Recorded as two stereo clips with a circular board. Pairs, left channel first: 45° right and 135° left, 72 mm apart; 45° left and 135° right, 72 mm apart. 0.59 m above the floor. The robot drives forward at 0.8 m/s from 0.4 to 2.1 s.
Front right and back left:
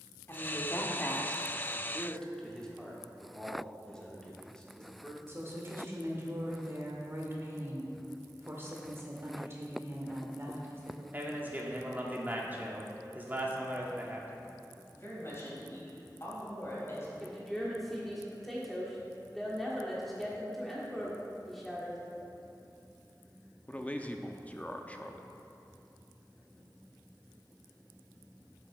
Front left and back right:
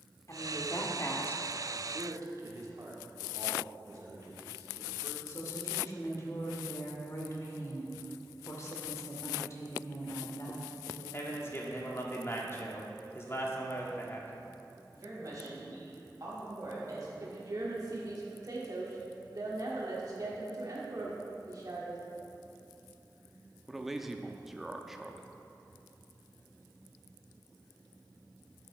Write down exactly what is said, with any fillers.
Having made that fact, here's to his heart all his so sufficient majority there great pain, for sickness had undertaken him at that. Heaven has given him a lovely night, Joe. His last on earth, perhaps. Very much indeed. All the more, as if the Germans see these potatoes, they'll never let us get them to Antwerp, he shouted. What a lazy woman you are, Charlotte.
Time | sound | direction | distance
0.3 | a woman speaking | 5° left | 1.5 m
1.9 | a man speaking | 115° right | 1.7 m
5.3 | a woman speaking | 85° left | 2 m
11.1 | a man speaking | 80° left | 1.5 m
14.9 | a woman speaking | 100° right | 4 m
17.2 | a woman speaking | 135° right | 1.4 m
23.7 | a man speaking | 55° right | 0.6 m